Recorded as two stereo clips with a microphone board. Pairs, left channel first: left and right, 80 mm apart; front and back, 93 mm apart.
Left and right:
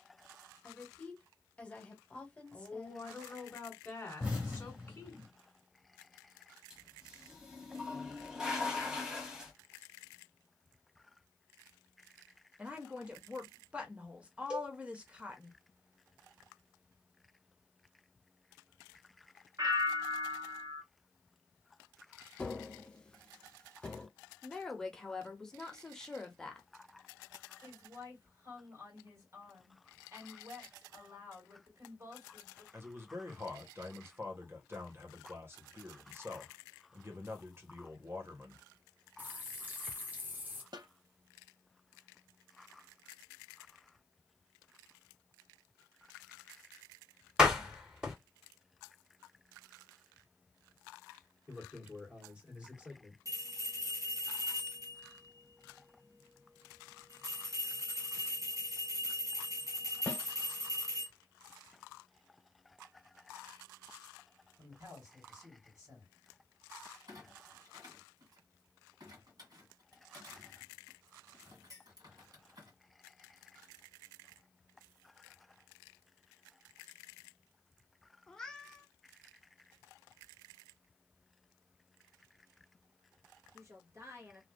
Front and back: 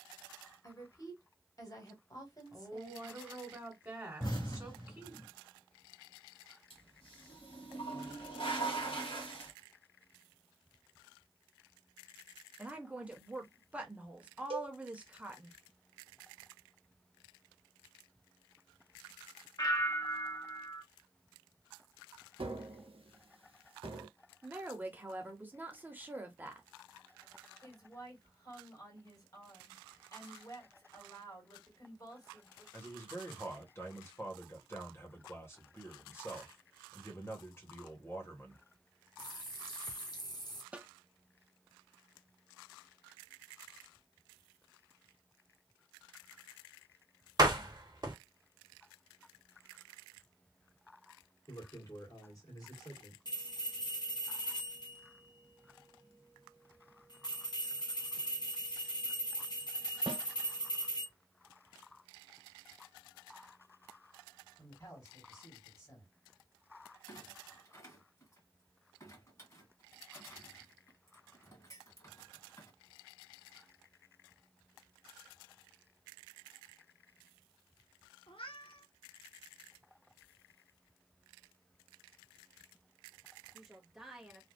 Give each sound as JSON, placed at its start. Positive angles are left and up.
{"t": 0.6, "sound": "a woman speaking", "azimuth_deg": 25, "distance_m": 1.3}
{"t": 2.5, "sound": "a woman speaking", "azimuth_deg": 135, "distance_m": 1.6}
{"t": 4.2, "sound": "an explosion", "azimuth_deg": -15, "distance_m": 2.0}
{"t": 6.7, "sound": "a toilet flushing", "azimuth_deg": -5, "distance_m": 1.3}
{"t": 12.6, "sound": "a woman speaking", "azimuth_deg": -135, "distance_m": 0.8}
{"t": 14.5, "sound": "a cowbell", "azimuth_deg": -165, "distance_m": 1.0}
{"t": 19.6, "sound": "a bell", "azimuth_deg": -45, "distance_m": 1.6}
{"t": 22.4, "sound": "tapping", "azimuth_deg": 170, "distance_m": 0.7}
{"t": 24.4, "sound": "a woman speaking", "azimuth_deg": 165, "distance_m": 0.9}
{"t": 27.6, "sound": "a woman speaking", "azimuth_deg": -45, "distance_m": 2.5}
{"t": 32.7, "sound": "a man speaking", "azimuth_deg": -50, "distance_m": 1.1}
{"t": 39.2, "sound": "a running tap", "azimuth_deg": -25, "distance_m": 0.8}
{"t": 40.7, "sound": "a snare drum", "azimuth_deg": -105, "distance_m": 0.5}
{"t": 47.4, "sound": "a door slam", "azimuth_deg": -160, "distance_m": 1.1}
{"t": 51.5, "sound": "a man speaking", "azimuth_deg": -20, "distance_m": 1.8}
{"t": 53.2, "sound": "a bell", "azimuth_deg": -40, "distance_m": 1.2}
{"t": 60.1, "sound": "a snare drum", "azimuth_deg": 155, "distance_m": 1.0}
{"t": 64.6, "sound": "a man speaking", "azimuth_deg": -45, "distance_m": 2.5}
{"t": 67.1, "sound": "a clunk", "azimuth_deg": -55, "distance_m": 2.0}
{"t": 71.7, "sound": "a clink", "azimuth_deg": -50, "distance_m": 1.6}
{"t": 78.3, "sound": "a cat meowing", "azimuth_deg": 10, "distance_m": 0.7}
{"t": 83.5, "sound": "a woman speaking", "azimuth_deg": -100, "distance_m": 1.3}